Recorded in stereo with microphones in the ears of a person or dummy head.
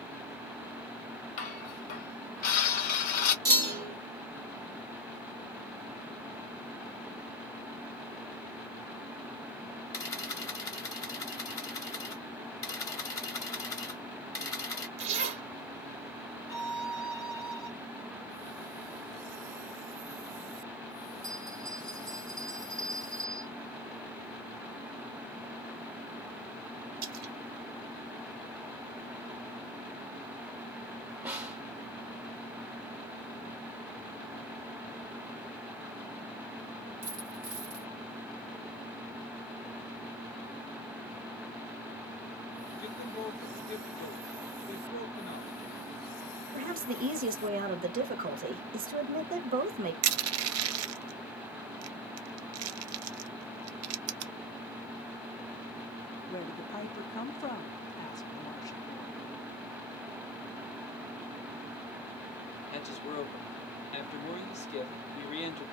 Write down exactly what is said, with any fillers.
Perhaps the easiest way out of the difficulty is to admit that both make... Where did the piper come from? Asked the marshal. Hatches were open. After mooring the skiff, we re-entered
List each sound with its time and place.
1.4 s dishes clattering: 50° left (ahead or behind), 1.0 m
3.5 s a clunk: 15° right (ahead or behind), 1.7 m
9.9 s a camera shutter: 25° left (ahead or behind), 1.6 m
15.0 s a zipper: 30° right (ahead or behind), 1.1 m
16.5 s a violin: 25° left (ahead or behind), 1.6 m
21.2 s a bell: 15° right (ahead or behind), 1.8 m
27.0 s a splash: 40° right (ahead or behind), 0.9 m
31.2 s a snare drum: 15° right (ahead or behind), 0.5 m
37.0 s a dropped coin: 30° right (ahead or behind), 0.7 m
42.8 s a man speaking: 25° left (ahead or behind), 1.0 m
46.5 s a woman speaking: 50° right (ahead or behind), 0.6 m
50.0 s crushing: 75° right (ahead or behind), 0.6 m
54.1 s a finger snap: 60° right (ahead or behind), 0.5 m
56.3 s a woman speaking: 20° left (ahead or behind), 0.6 m
62.7 s a man speaking: 25° left (ahead or behind), 0.7 m